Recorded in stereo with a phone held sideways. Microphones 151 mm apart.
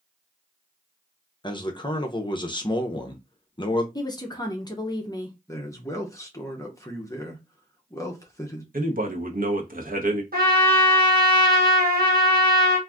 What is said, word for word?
As the carnival was a small one, no oth- He was too cunning to believe me. There is wealth stored up for you there. Wealth that is... Anybody would know it that had any...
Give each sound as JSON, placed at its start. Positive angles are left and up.
{"t": 1.4, "sound": "a man speaking", "side_deg": 30, "distance_m": 0.6}
{"t": 4.0, "sound": "a woman speaking", "side_deg": 25, "distance_m": 0.6}
{"t": 5.5, "sound": "a man speaking", "side_deg": 20, "distance_m": 0.7}
{"t": 8.7, "sound": "a man speaking", "side_deg": -70, "distance_m": 0.8}
{"t": 10.3, "sound": "a trumpet", "side_deg": -75, "distance_m": 1.0}